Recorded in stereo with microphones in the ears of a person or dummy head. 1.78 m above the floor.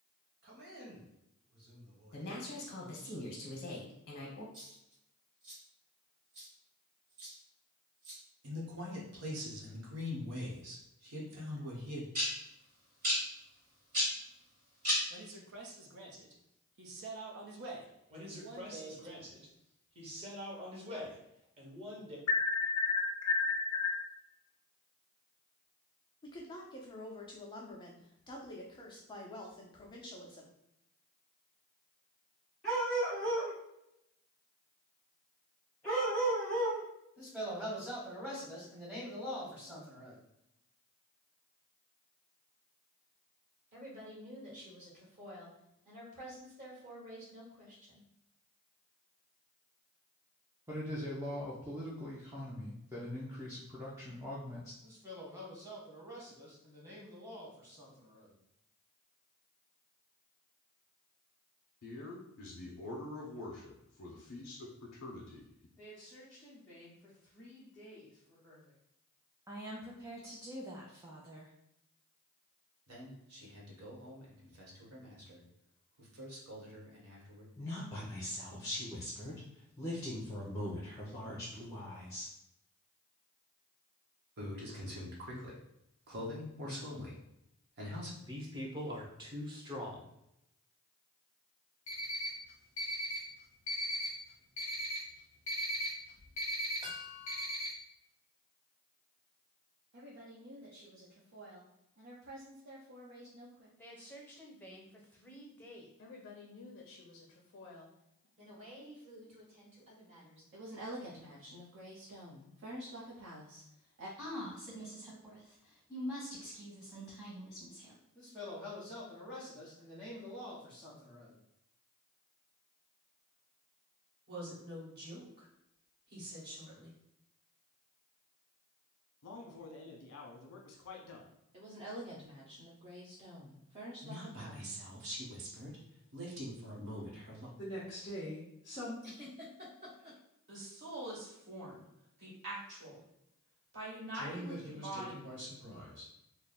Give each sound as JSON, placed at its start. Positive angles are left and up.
{"t": 0.4, "sound": "a man speaking", "side_deg": -55, "distance_m": 1.2}
{"t": 2.1, "sound": "a woman speaking", "side_deg": 55, "distance_m": 1.1}
{"t": 4.5, "sound": "a dropped coin", "side_deg": -45, "distance_m": 1.7}
{"t": 8.4, "sound": "a man speaking", "side_deg": -85, "distance_m": 1.1}
{"t": 12.2, "sound": "ticking", "side_deg": -40, "distance_m": 1.5}
{"t": 15.1, "sound": "a man speaking", "side_deg": -60, "distance_m": 0.8}
{"t": 18.1, "sound": "a man speaking", "side_deg": -35, "distance_m": 1.4}
{"t": 22.3, "sound": "an alarm", "side_deg": 75, "distance_m": 0.7}
{"t": 26.2, "sound": "a woman speaking", "side_deg": 25, "distance_m": 0.7}
{"t": 32.6, "sound": "a dog barking", "side_deg": 5, "distance_m": 1.5}
{"t": 37.2, "sound": "a man speaking", "side_deg": -10, "distance_m": 1.4}
{"t": 43.7, "sound": "a woman speaking", "side_deg": -45, "distance_m": 1.7}
{"t": 50.7, "sound": "a man speaking", "side_deg": -10, "distance_m": 0.5}
{"t": 54.8, "sound": "a man speaking", "side_deg": -15, "distance_m": 1.4}
{"t": 61.8, "sound": "a man speaking", "side_deg": 65, "distance_m": 1.0}
{"t": 65.8, "sound": "a woman speaking", "side_deg": 5, "distance_m": 1.0}
{"t": 69.5, "sound": "a woman speaking", "side_deg": -15, "distance_m": 0.5}
{"t": 72.9, "sound": "a man speaking", "side_deg": -85, "distance_m": 1.3}
{"t": 77.6, "sound": "a woman speaking", "side_deg": 15, "distance_m": 0.7}
{"t": 84.4, "sound": "a man speaking", "side_deg": -55, "distance_m": 1.0}
{"t": 88.2, "sound": "a man speaking", "side_deg": -25, "distance_m": 0.8}
{"t": 91.9, "sound": "an alarm clock", "side_deg": 20, "distance_m": 0.9}
{"t": 96.8, "sound": "a chime", "side_deg": -25, "distance_m": 1.9}
{"t": 99.9, "sound": "a woman speaking", "side_deg": -55, "distance_m": 0.8}
{"t": 103.8, "sound": "a woman speaking", "side_deg": 10, "distance_m": 0.7}
{"t": 106.0, "sound": "a woman speaking", "side_deg": 55, "distance_m": 0.7}
{"t": 108.4, "sound": "a woman speaking", "side_deg": -35, "distance_m": 1.7}
{"t": 110.5, "sound": "a woman speaking", "side_deg": -65, "distance_m": 0.9}
{"t": 114.2, "sound": "a woman speaking", "side_deg": -15, "distance_m": 1.6}
{"t": 118.2, "sound": "a man speaking", "side_deg": -5, "distance_m": 0.9}
{"t": 124.3, "sound": "a woman speaking", "side_deg": -55, "distance_m": 1.9}
{"t": 129.2, "sound": "a man speaking", "side_deg": 70, "distance_m": 0.8}
{"t": 131.5, "sound": "a woman speaking", "side_deg": -30, "distance_m": 0.7}
{"t": 134.0, "sound": "a woman speaking", "side_deg": -60, "distance_m": 1.2}
{"t": 137.6, "sound": "a woman speaking", "side_deg": 15, "distance_m": 0.8}
{"t": 139.0, "sound": "a giggle", "side_deg": -25, "distance_m": 1.5}
{"t": 140.5, "sound": "a woman speaking", "side_deg": -60, "distance_m": 1.9}
{"t": 144.1, "sound": "a man speaking", "side_deg": -60, "distance_m": 1.2}